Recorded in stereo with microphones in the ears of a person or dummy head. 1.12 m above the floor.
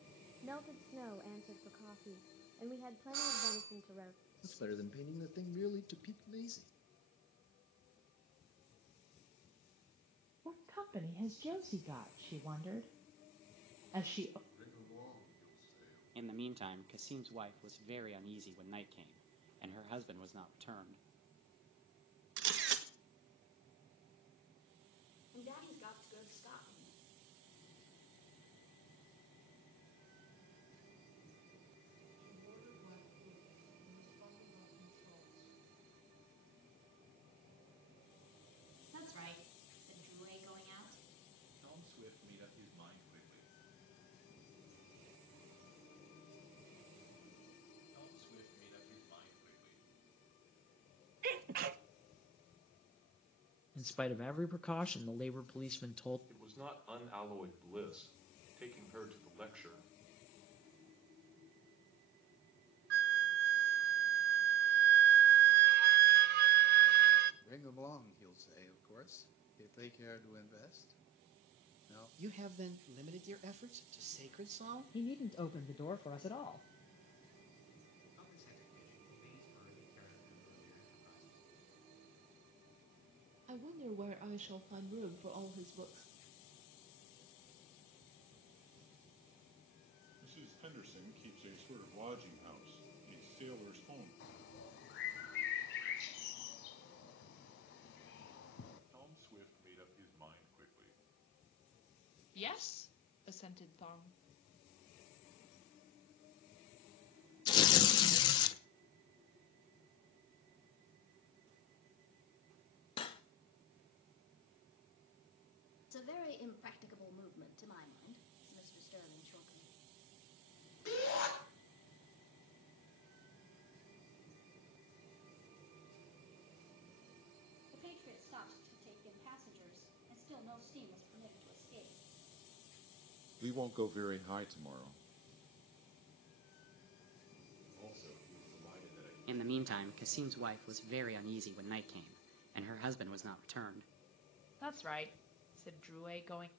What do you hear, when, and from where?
0.4 s a woman speaking: 10° right (ahead or behind), 0.7 m
3.1 s a doorbell: 70° right (ahead or behind), 3 m
4.4 s a man speaking: 65° left (ahead or behind), 1.4 m
10.4 s a woman speaking: 15° right (ahead or behind), 1.1 m
14.5 s a man speaking: 85° left, 9 m
16.1 s a man speaking: 35° right (ahead or behind), 0.8 m
22.4 s a camera shutter: 65° right (ahead or behind), 1.3 m
25.3 s a woman speaking: 45° left (ahead or behind), 5 m
32.2 s a woman speaking: 80° right, 5.5 m
38.9 s a woman speaking: 85° right, 8 m
41.6 s a man speaking: 70° right (ahead or behind), 2.5 m
47.9 s a man speaking: 60° left (ahead or behind), 7 m
51.2 s a sneeze: 50° right (ahead or behind), 0.8 m
53.8 s a man speaking: 5° left (ahead or behind), 0.8 m
56.3 s a man speaking: 5° right (ahead or behind), 3.5 m
62.9 s a flute: 60° right (ahead or behind), 1.0 m
67.4 s a man speaking: 15° left (ahead or behind), 1.2 m
72.2 s a man speaking: 35° right (ahead or behind), 1.3 m
74.9 s a man speaking: 20° left (ahead or behind), 0.9 m
78.2 s a man speaking: 65° left (ahead or behind), 8.5 m
83.5 s a woman speaking: 40° right (ahead or behind), 1.1 m
90.2 s a man speaking: 35° right (ahead or behind), 2 m
94.2 s a bird: 65° left (ahead or behind), 1.8 m
98.9 s a man speaking: 20° right (ahead or behind), 2.5 m
102.3 s a woman speaking: 40° left (ahead or behind), 1.0 m
107.5 s tearing paper: 25° left (ahead or behind), 0.8 m
113.0 s cutlery clinking: 30° left (ahead or behind), 0.7 m
115.9 s a woman speaking: 80° left, 2.5 m
120.8 s a shout: 75° left (ahead or behind), 8.5 m
127.7 s a woman speaking: 35° right (ahead or behind), 3 m
133.4 s a man speaking: 25° right (ahead or behind), 0.6 m
137.8 s a man speaking: 15° right (ahead or behind), 3 m
139.3 s a man speaking: 70° right (ahead or behind), 0.8 m
144.6 s a woman speaking: 5° left (ahead or behind), 1.3 m